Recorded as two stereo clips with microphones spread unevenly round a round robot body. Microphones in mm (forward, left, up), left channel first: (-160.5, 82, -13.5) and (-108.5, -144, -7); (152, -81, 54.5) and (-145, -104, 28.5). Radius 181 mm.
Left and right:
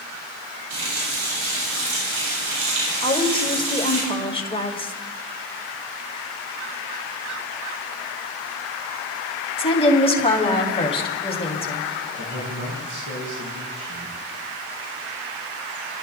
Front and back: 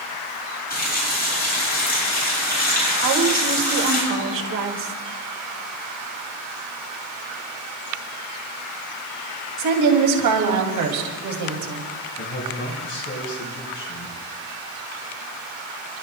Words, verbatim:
I will choose the unpolished rice. Send in Miss Carlisle first, was the answer.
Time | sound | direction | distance
0.7 | a running tap | 55° right | 8 m
3.0 | a woman speaking | 160° left | 1.9 m
9.6 | a woman speaking | 165° left | 3.5 m
12.2 | a man speaking | 50° right | 4 m